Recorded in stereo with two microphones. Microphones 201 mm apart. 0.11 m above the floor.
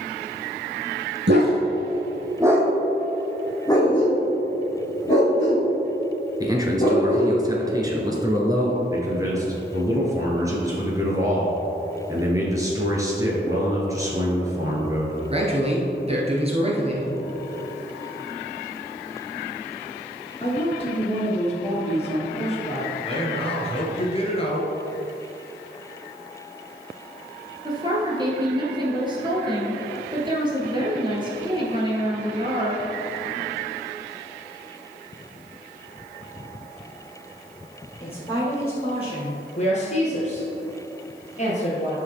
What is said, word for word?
The entrance to Virgilio's temptation was through a low. They convinced the little farmers it was for the good of all, and they made the story stick well enough to swing the farm vote. Gradually, their duties were regulated. I went to one of those parties on horseback. There, I'll help you get it out. The farmer gave me nothing but a scolding, but there was a very nice pig running around the yard. In spite of his caution, we are Caesar's, answered one.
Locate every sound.
1.3 s a dog barking: 65° right (ahead or behind), 1.6 m; by 7.4 s 40° left (ahead or behind), 6 m
6.4 s a man speaking: 20° right (ahead or behind), 1.2 m
8.9 s a man speaking: 15° right (ahead or behind), 1.7 m
15.3 s a man speaking: 30° right (ahead or behind), 1.6 m
20.4 s a woman speaking: 30° left (ahead or behind), 1.9 m
23.0 s a man speaking: 30° left (ahead or behind), 1.6 m
27.6 s a woman speaking: 20° right (ahead or behind), 1.9 m
38.0 s a woman speaking: 15° left (ahead or behind), 1.9 m
39.6 s a woman speaking: 35° left (ahead or behind), 1.9 m